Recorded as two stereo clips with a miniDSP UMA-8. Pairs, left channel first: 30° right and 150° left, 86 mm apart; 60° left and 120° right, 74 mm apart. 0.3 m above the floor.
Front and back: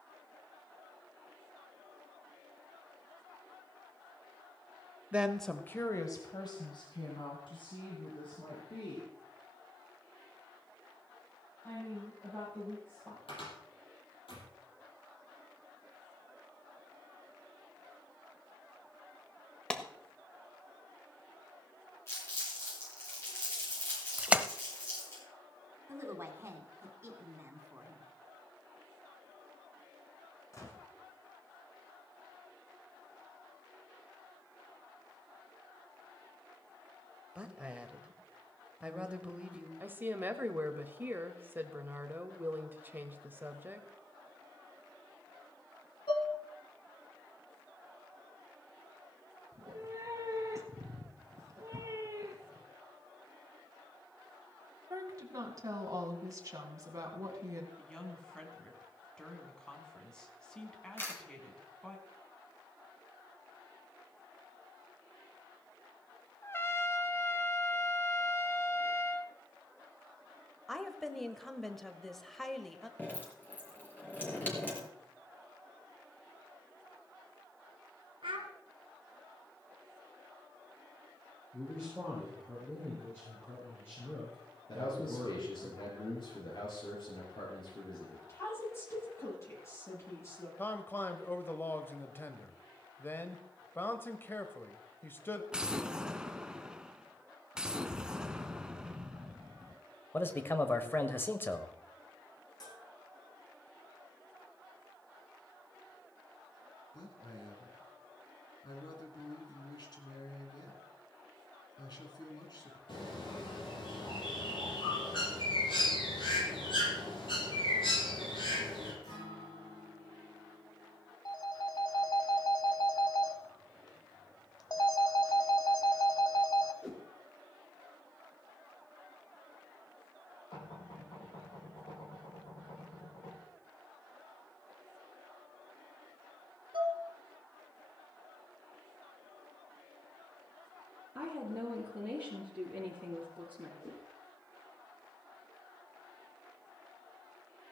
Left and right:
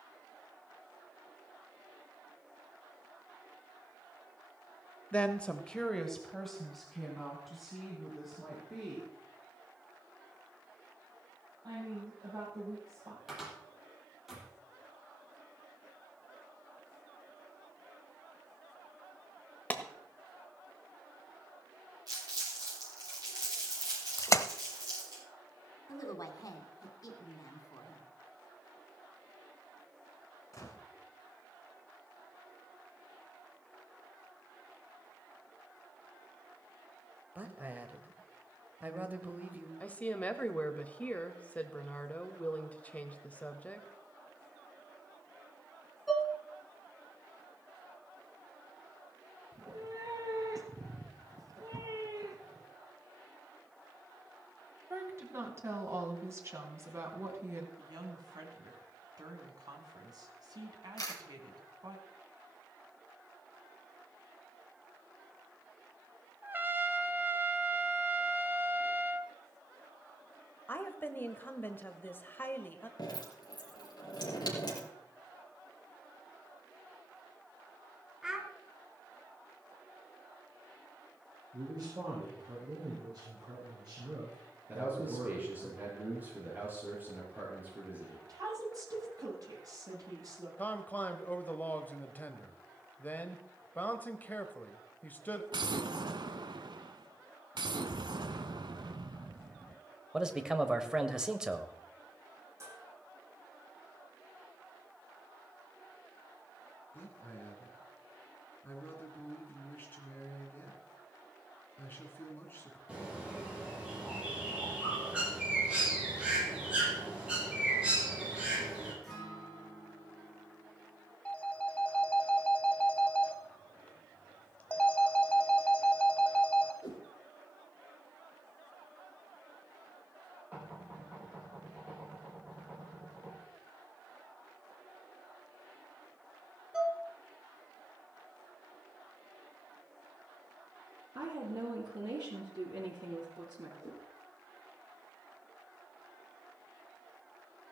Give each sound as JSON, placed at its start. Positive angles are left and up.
{"t": 5.1, "sound": "a woman speaking", "azimuth_deg": 105, "distance_m": 1.0}
{"t": 11.6, "sound": "a woman speaking", "azimuth_deg": -95, "distance_m": 8.0}
{"t": 13.3, "sound": "a cupboard door", "azimuth_deg": -35, "distance_m": 5.5}
{"t": 19.7, "sound": "a clap", "azimuth_deg": 30, "distance_m": 1.3}
{"t": 22.1, "sound": "crumpling", "azimuth_deg": -90, "distance_m": 7.5}
{"t": 24.2, "sound": "a splash", "azimuth_deg": 80, "distance_m": 0.7}
{"t": 25.9, "sound": "a woman speaking", "azimuth_deg": 90, "distance_m": 2.0}
{"t": 30.5, "sound": "a gunshot", "azimuth_deg": 20, "distance_m": 2.5}
{"t": 37.4, "sound": "a man speaking", "azimuth_deg": -150, "distance_m": 1.3}
{"t": 39.8, "sound": "a woman speaking", "azimuth_deg": 110, "distance_m": 1.1}
{"t": 46.1, "sound": "dishes clattering", "azimuth_deg": -30, "distance_m": 2.0}
{"t": 49.5, "sound": "a cat meowing", "azimuth_deg": -155, "distance_m": 1.8}
{"t": 54.9, "sound": "a woman speaking", "azimuth_deg": -165, "distance_m": 2.5}
{"t": 57.8, "sound": "a woman speaking", "azimuth_deg": -110, "distance_m": 2.5}
{"t": 61.0, "sound": "a camera shutter", "azimuth_deg": 35, "distance_m": 3.0}
{"t": 66.4, "sound": "a trumpet", "azimuth_deg": -75, "distance_m": 0.8}
{"t": 70.7, "sound": "a woman speaking", "azimuth_deg": 55, "distance_m": 1.1}
{"t": 73.0, "sound": "dripping", "azimuth_deg": 40, "distance_m": 4.0}
{"t": 78.2, "sound": "a child speaking", "azimuth_deg": 160, "distance_m": 2.5}
{"t": 81.5, "sound": "a man speaking", "azimuth_deg": -95, "distance_m": 4.5}
{"t": 84.7, "sound": "a man speaking", "azimuth_deg": -55, "distance_m": 5.5}
{"t": 88.3, "sound": "a woman speaking", "azimuth_deg": -85, "distance_m": 10.0}
{"t": 90.6, "sound": "a man speaking", "azimuth_deg": 15, "distance_m": 1.1}
{"t": 95.5, "sound": "an explosion", "azimuth_deg": -130, "distance_m": 0.6}
{"t": 100.1, "sound": "a man speaking", "azimuth_deg": -50, "distance_m": 1.1}
{"t": 102.6, "sound": "dishes clattering", "azimuth_deg": -70, "distance_m": 9.0}
{"t": 106.9, "sound": "a man speaking", "azimuth_deg": 0, "distance_m": 3.0}
{"t": 112.9, "sound": "a bird", "azimuth_deg": -45, "distance_m": 8.5}
{"t": 119.0, "sound": "a guitar", "azimuth_deg": -25, "distance_m": 8.0}
{"t": 121.2, "sound": "a phone ringing", "azimuth_deg": -5, "distance_m": 1.3}
{"t": 126.8, "sound": "a whoosh", "azimuth_deg": 55, "distance_m": 3.5}
{"t": 130.5, "sound": "knocking", "azimuth_deg": -50, "distance_m": 10.0}
{"t": 136.7, "sound": "dishes clattering", "azimuth_deg": 165, "distance_m": 2.5}
{"t": 141.2, "sound": "a woman speaking", "azimuth_deg": -135, "distance_m": 5.5}
{"t": 143.8, "sound": "a whoosh", "azimuth_deg": -80, "distance_m": 7.0}